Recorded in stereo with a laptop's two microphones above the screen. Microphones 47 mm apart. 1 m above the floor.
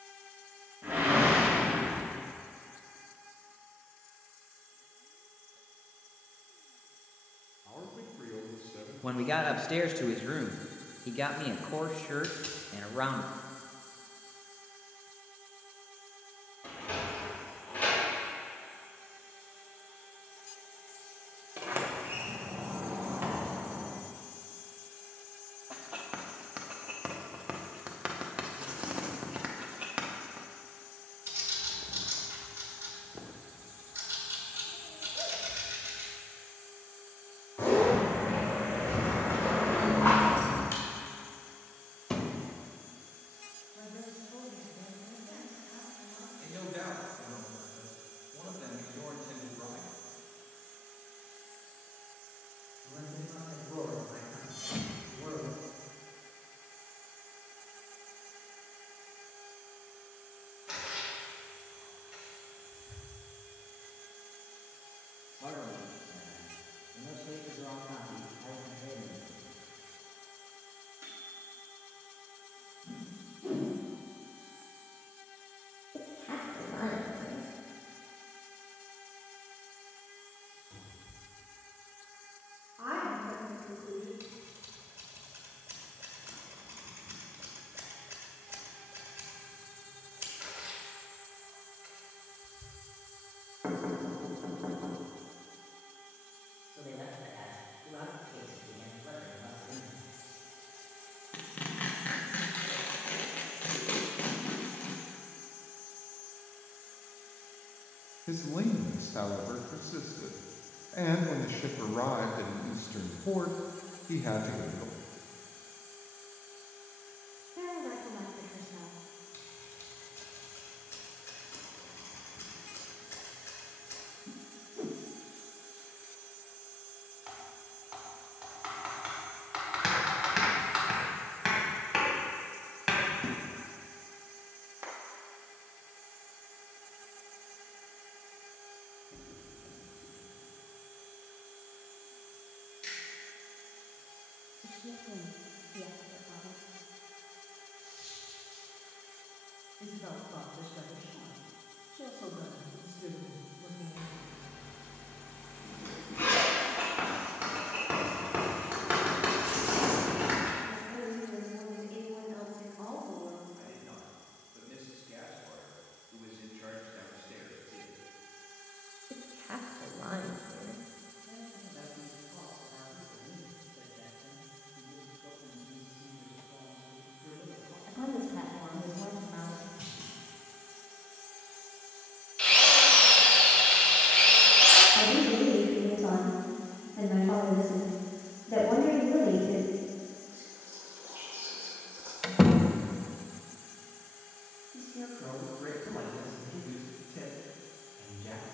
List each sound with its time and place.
0.8 s a whoosh: 55° right (ahead or behind), 2 m
7.7 s a man speaking: 30° left (ahead or behind), 0.8 m
9.0 s a man speaking: 15° left (ahead or behind), 0.5 m
12.2 s a dropped coin: 30° left (ahead or behind), 1.1 m
16.6 s a sliding door: 35° left (ahead or behind), 2.5 m
21.6 s a sliding door: 50° right (ahead or behind), 0.9 m
25.7 s writing: 25° right (ahead or behind), 0.6 m
31.3 s a bird: 60° right (ahead or behind), 1.1 m
37.6 s a zipper: 55° left (ahead or behind), 2.5 m
40.7 s a crack: 70° left (ahead or behind), 1.4 m
42.1 s a thud: 15° left (ahead or behind), 0.8 m
43.8 s a woman speaking: 75° left (ahead or behind), 1.4 m
46.4 s a man speaking: 15° right (ahead or behind), 2.5 m
52.8 s a man speaking: 35° right (ahead or behind), 2.5 m
54.5 s a thud: 10° right (ahead or behind), 0.7 m
60.7 s a splash: 15° right (ahead or behind), 2.5 m
65.4 s a man speaking: 50° left (ahead or behind), 1.2 m
71.0 s a microwave: 80° right, 1.0 m
72.8 s a whoosh: 35° right (ahead or behind), 2.5 m
75.9 s a woman speaking: 60° left (ahead or behind), 1.1 m
80.7 s a cupboard door: 75° right (ahead or behind), 1.5 m
82.8 s a woman speaking: 65° right (ahead or behind), 1.5 m
84.2 s scissors: 75° right (ahead or behind), 1.5 m
90.4 s a splash: 25° right (ahead or behind), 1.0 m
93.6 s knocking: 45° right (ahead or behind), 1.3 m
96.7 s a man speaking: 30° right (ahead or behind), 2.5 m
101.3 s tearing paper: 35° left (ahead or behind), 0.7 m
108.3 s a man speaking: 65° left (ahead or behind), 0.5 m
117.6 s a woman speaking: 80° right, 1.1 m
119.3 s scissors: 75° left (ahead or behind), 1.3 m
124.3 s a whoosh: 40° right (ahead or behind), 0.5 m
127.3 s typing on a keyboard: 20° right (ahead or behind), 1.5 m
129.8 s hammering: 5° right (ahead or behind), 2.5 m
133.2 s a thud: 10° left (ahead or behind), 1.0 m
134.8 s a clap: 60° right (ahead or behind), 1.1 m
139.1 s a splash: 40° left (ahead or behind), 0.6 m
142.8 s chewing: 15° left (ahead or behind), 2 m
144.6 s a woman speaking: centre (ahead or behind), 0.8 m
147.8 s a dropped coin: 5° right (ahead or behind), 2.5 m
149.8 s a woman speaking: 60° left (ahead or behind), 1.7 m
154.0 s a zipper: 50° left (ahead or behind), 1.9 m
156.6 s writing: 40° right (ahead or behind), 2.5 m
160.6 s a woman speaking: 40° right (ahead or behind), 2 m
163.6 s a man speaking: 40° right (ahead or behind), 1.9 m
169.1 s a woman speaking: 45° right (ahead or behind), 0.6 m
171.2 s a man speaking: 45° right (ahead or behind), 1.8 m
177.9 s a woman speaking: 35° left (ahead or behind), 1.6 m
179.8 s a clunk: 30° right (ahead or behind), 1.8 m
182.4 s a drill: 20° left (ahead or behind), 0.9 m
184.9 s a woman speaking: 75° left (ahead or behind), 1.4 m
190.3 s whispering: 50° right (ahead or behind), 1.0 m
192.2 s a door slam: 5° right (ahead or behind), 0.6 m
194.7 s a man speaking: 60° left (ahead or behind), 1.5 m